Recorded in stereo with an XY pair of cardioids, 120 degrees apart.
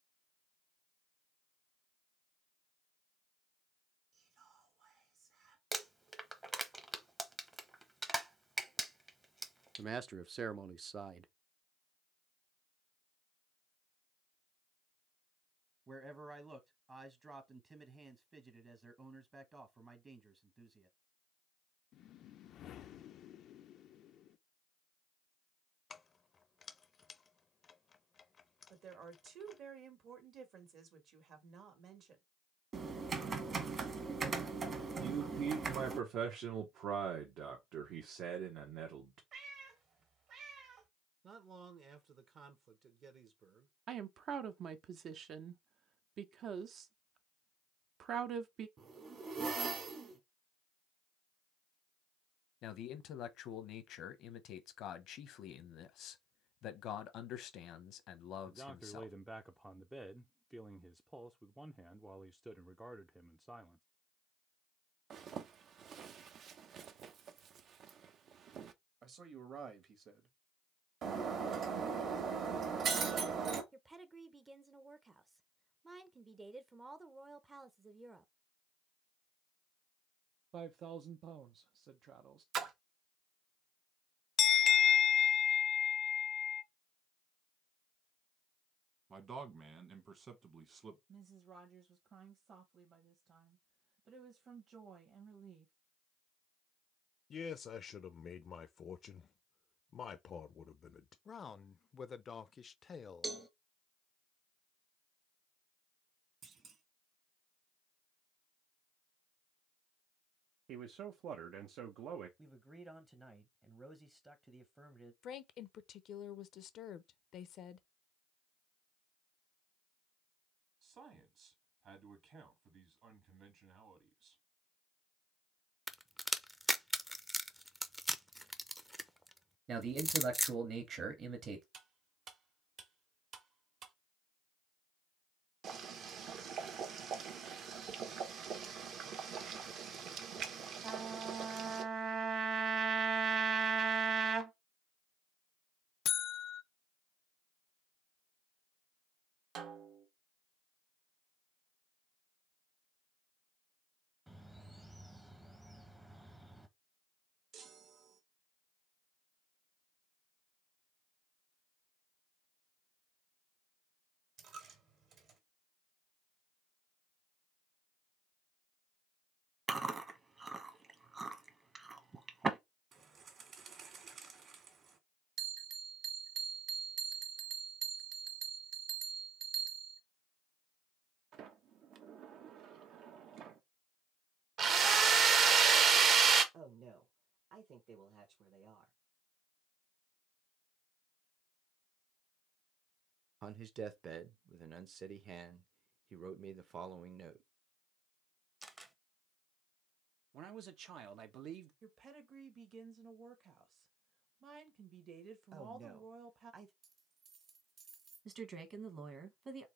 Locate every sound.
4.1 s whispering: 65° right, 1.6 m
5.7 s crumpling: 15° right, 0.9 m
9.8 s a man speaking: 40° right, 0.6 m
15.9 s a man speaking: 25° right, 1.0 m
21.9 s a whoosh: 60° left, 0.6 m
25.9 s keys jangling: 35° left, 0.7 m
28.7 s a woman speaking: 60° right, 1.7 m
32.7 s typing on a keyboard: 40° right, 1.4 m
35.0 s a man speaking: 70° right, 1.2 m
39.3 s a cat meowing: 60° right, 1.9 m
41.2 s a man speaking: 50° right, 1.1 m
43.9 s a woman speaking: 55° right, 0.7 m
48.8 s a zipper: 50° right, 1.8 m
52.6 s a man speaking: 70° left, 1.0 m
58.5 s a man speaking: 10° right, 0.5 m
65.1 s a zipper: 55° right, 0.7 m
69.0 s a man speaking: 50° right, 1.5 m
71.0 s breaking glass: 55° right, 1.6 m
73.7 s a woman speaking: 20° right, 0.7 m
80.5 s a man speaking: 55° right, 0.6 m
82.5 s a splash: 65° right, 1.0 m
84.4 s a bell: 40° left, 0.7 m
89.1 s a man speaking: 40° right, 1.4 m
91.1 s a woman speaking: 45° right, 1.4 m
97.3 s a man speaking: 45° left, 0.6 m
101.2 s a man speaking: 35° left, 0.6 m
103.2 s a cowbell: 15° right, 0.9 m
106.4 s a clunk: 45° right, 1.8 m
110.7 s a man speaking: 70° right, 0.8 m
112.4 s a man speaking: 15° right, 0.8 m
115.2 s a woman speaking: 60° left, 0.7 m
120.8 s a man speaking: 55° right, 2 m
125.9 s a crack: 5° right, 0.6 m
129.7 s a man speaking: 50° right, 2 m
131.7 s cutlery clinking: 60° right, 1.6 m
135.6 s boiling: 60° right, 1.3 m
140.8 s a trumpet: 45° right, 1.4 m
146.1 s a buzzer: 55° left, 0.5 m
149.6 s a snare drum: 65° right, 1.3 m
154.3 s a bird: 10° right, 0.8 m
157.5 s a chime: 60° right, 1.3 m
164.4 s a dropped coin: 65° right, 1.9 m
169.7 s chewing: 30° right, 1.1 m
172.9 s a bird: 50° right, 1.8 m
175.4 s a bell: 60° right, 0.9 m
181.3 s a sliding door: 65° right, 1.0 m
184.6 s a drill: 50° right, 1.2 m
186.5 s a man speaking: 55° right, 1.3 m
193.4 s a man speaking: 50° right, 1.0 m
198.6 s a camera shutter: 15° right, 0.8 m
200.3 s a man speaking: 70° right, 1.0 m
201.8 s a woman speaking: 50° right, 1.3 m
205.5 s a man speaking: 45° right, 1.4 m
206.8 s a dropped coin: 50° right, 2 m
208.2 s a woman speaking: 40° right, 1.4 m